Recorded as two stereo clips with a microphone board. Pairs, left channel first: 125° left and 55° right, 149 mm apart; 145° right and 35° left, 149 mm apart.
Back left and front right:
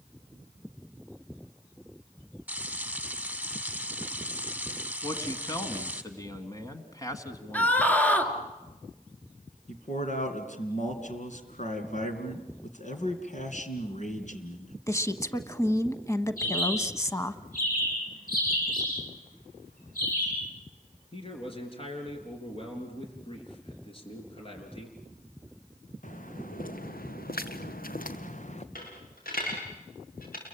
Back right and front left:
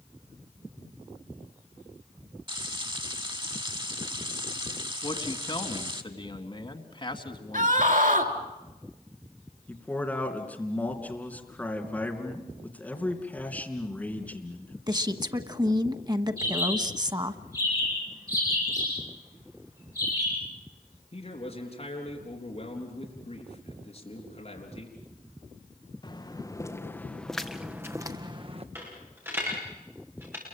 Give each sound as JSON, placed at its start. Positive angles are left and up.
{"t": 2.5, "sound": "frying", "azimuth_deg": 15, "distance_m": 1.7}
{"t": 5.0, "sound": "a man speaking", "azimuth_deg": 180, "distance_m": 2.0}
{"t": 7.5, "sound": "a scream", "azimuth_deg": 45, "distance_m": 3.0}
{"t": 9.7, "sound": "a man speaking", "azimuth_deg": 135, "distance_m": 3.0}
{"t": 14.9, "sound": "a woman speaking", "azimuth_deg": 70, "distance_m": 1.2}
{"t": 16.4, "sound": "a bird", "azimuth_deg": 100, "distance_m": 8.0}
{"t": 21.1, "sound": "a man speaking", "azimuth_deg": 175, "distance_m": 4.0}
{"t": 26.0, "sound": "footsteps", "azimuth_deg": 155, "distance_m": 3.0}
{"t": 28.8, "sound": "a dropped coin", "azimuth_deg": 110, "distance_m": 10.0}